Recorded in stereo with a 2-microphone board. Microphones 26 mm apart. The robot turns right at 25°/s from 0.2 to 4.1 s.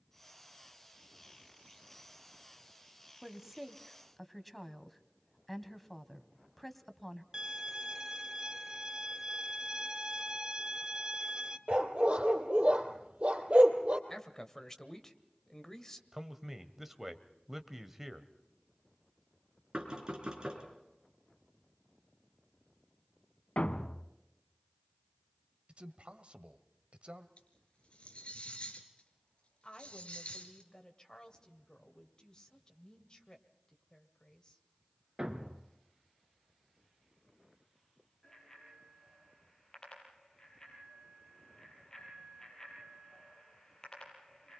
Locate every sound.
3.2 s a woman speaking: 20° right (ahead or behind), 1.8 m; by 7.2 s centre (ahead or behind), 1.8 m
7.3 s a violin: 25° right (ahead or behind), 1.2 m
11.7 s a dog barking: 55° right (ahead or behind), 3 m
14.1 s a man speaking: 20° left (ahead or behind), 1.8 m
16.1 s a man speaking: 10° right (ahead or behind), 1.5 m
19.7 s knocking: 30° right (ahead or behind), 4.5 m
23.6 s a thud: 55° left (ahead or behind), 1.1 m
25.7 s a man speaking: 50° right (ahead or behind), 1.6 m
27.4 s cutlery clinking: 50° left (ahead or behind), 3 m
29.6 s a woman speaking: 30° left (ahead or behind), 1.9 m
35.2 s a thud: 25° right (ahead or behind), 2 m
38.2 s a bicycle bell: 30° left (ahead or behind), 6.5 m